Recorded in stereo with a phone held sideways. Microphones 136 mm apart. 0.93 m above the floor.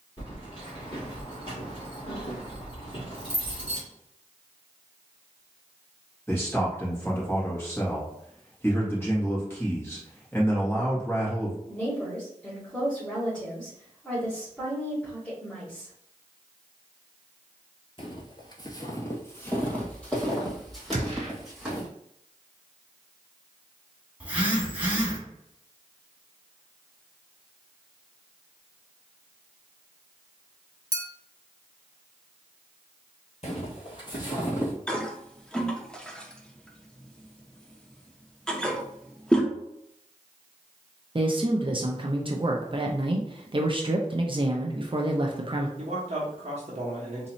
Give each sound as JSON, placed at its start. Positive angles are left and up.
{"t": 0.2, "sound": "keys jangling", "side_deg": 40, "distance_m": 1.7}
{"t": 6.3, "sound": "a man speaking", "side_deg": 15, "distance_m": 1.7}
{"t": 11.7, "sound": "a woman speaking", "side_deg": 5, "distance_m": 2.0}
{"t": 18.0, "sound": "footsteps", "side_deg": 40, "distance_m": 1.1}
{"t": 20.9, "sound": "a gunshot", "side_deg": -50, "distance_m": 1.3}
{"t": 24.2, "sound": "a phone buzzing", "side_deg": -15, "distance_m": 1.4}
{"t": 30.9, "sound": "a clink", "side_deg": -80, "distance_m": 0.7}
{"t": 33.4, "sound": "footsteps", "side_deg": 50, "distance_m": 1.5}
{"t": 34.9, "sound": "a toilet flushing", "side_deg": 5, "distance_m": 0.6}
{"t": 41.1, "sound": "a man speaking", "side_deg": -40, "distance_m": 0.5}
{"t": 45.8, "sound": "a man speaking", "side_deg": -50, "distance_m": 1.0}